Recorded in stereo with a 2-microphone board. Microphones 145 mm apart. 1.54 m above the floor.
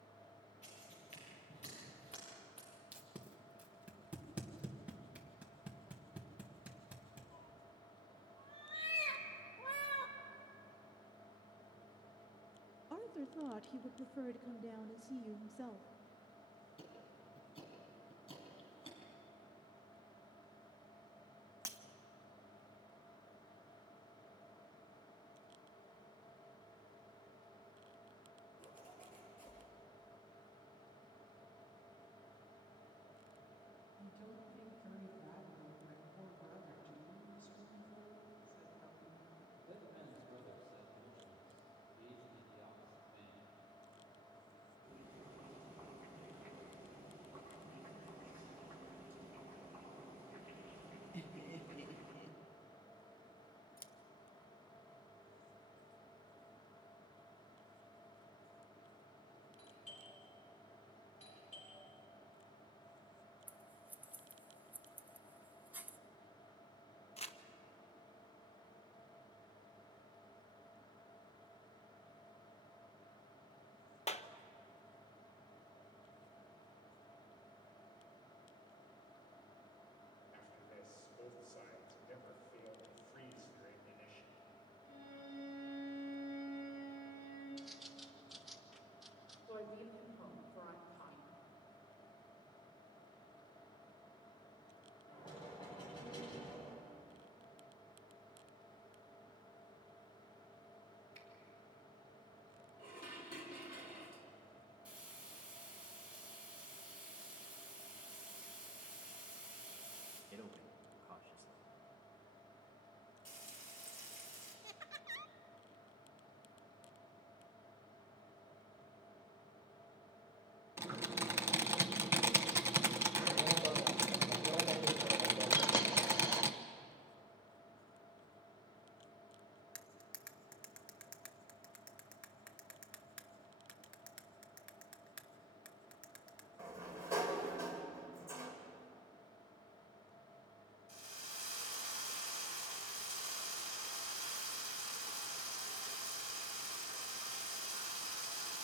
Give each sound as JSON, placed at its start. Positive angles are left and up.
{"t": 0.6, "sound": "footsteps", "side_deg": 55, "distance_m": 10.0}
{"t": 2.9, "sound": "tape being pulled", "side_deg": -10, "distance_m": 2.0}
{"t": 7.3, "sound": "a cat meowing", "side_deg": 40, "distance_m": 2.0}
{"t": 12.9, "sound": "a woman speaking", "side_deg": 0, "distance_m": 0.6}
{"t": 16.8, "sound": "ticking", "side_deg": 40, "distance_m": 5.5}
{"t": 21.6, "sound": "breaking glass", "side_deg": -20, "distance_m": 1.1}
{"t": 28.6, "sound": "a zipper", "side_deg": 65, "distance_m": 8.0}
{"t": 34.0, "sound": "a woman speaking", "side_deg": 10, "distance_m": 9.5}
{"t": 39.5, "sound": "a man speaking", "side_deg": -30, "distance_m": 5.0}
{"t": 44.8, "sound": "boiling", "side_deg": -15, "distance_m": 9.5}
{"t": 51.1, "sound": "laughter", "side_deg": 10, "distance_m": 1.7}
{"t": 53.8, "sound": "scissors", "side_deg": 80, "distance_m": 0.7}
{"t": 59.6, "sound": "a doorbell", "side_deg": 50, "distance_m": 7.5}
{"t": 63.5, "sound": "scissors", "side_deg": -10, "distance_m": 0.6}
{"t": 67.2, "sound": "crumpling", "side_deg": 45, "distance_m": 0.8}
{"t": 74.1, "sound": "a clap", "side_deg": 50, "distance_m": 0.7}
{"t": 80.3, "sound": "a man speaking", "side_deg": 70, "distance_m": 5.5}
{"t": 84.8, "sound": "a violin", "side_deg": 60, "distance_m": 10.0}
{"t": 87.6, "sound": "a bird", "side_deg": 0, "distance_m": 1.4}
{"t": 89.5, "sound": "a woman speaking", "side_deg": 50, "distance_m": 4.0}
{"t": 95.1, "sound": "knocking", "side_deg": 30, "distance_m": 9.5}
{"t": 101.2, "sound": "a finger snap", "side_deg": -45, "distance_m": 3.5}
{"t": 102.8, "sound": "dishes clattering", "side_deg": 80, "distance_m": 3.0}
{"t": 104.8, "sound": "frying", "side_deg": -10, "distance_m": 6.0}
{"t": 110.3, "sound": "a man speaking", "side_deg": -15, "distance_m": 2.0}
{"t": 113.2, "sound": "frying", "side_deg": 75, "distance_m": 4.5}
{"t": 114.6, "sound": "laughter", "side_deg": -25, "distance_m": 0.6}
{"t": 120.8, "sound": "typing on a keyboard", "side_deg": -20, "distance_m": 0.9}
{"t": 125.5, "sound": "a dropped coin", "side_deg": 30, "distance_m": 1.7}
{"t": 129.8, "sound": "cutlery clinking", "side_deg": 10, "distance_m": 1.0}
{"t": 136.6, "sound": "a sliding door", "side_deg": -20, "distance_m": 3.5}
{"t": 140.9, "sound": "a drill", "side_deg": -45, "distance_m": 6.5}